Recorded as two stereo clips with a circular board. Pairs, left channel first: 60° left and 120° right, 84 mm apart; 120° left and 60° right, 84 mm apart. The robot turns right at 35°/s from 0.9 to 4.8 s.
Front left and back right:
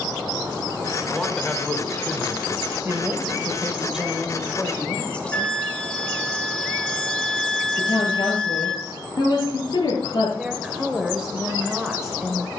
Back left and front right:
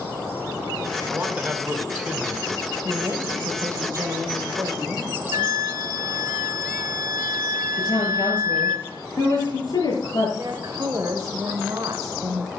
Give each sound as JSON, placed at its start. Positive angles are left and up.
{"t": 1.1, "sound": "a man speaking", "azimuth_deg": -20, "distance_m": 1.7}
{"t": 2.9, "sound": "a woman speaking", "azimuth_deg": -75, "distance_m": 1.8}
{"t": 5.3, "sound": "a flute", "azimuth_deg": -15, "distance_m": 0.9}
{"t": 7.8, "sound": "a woman speaking", "azimuth_deg": 85, "distance_m": 7.5}
{"t": 10.4, "sound": "a woman speaking", "azimuth_deg": -35, "distance_m": 1.3}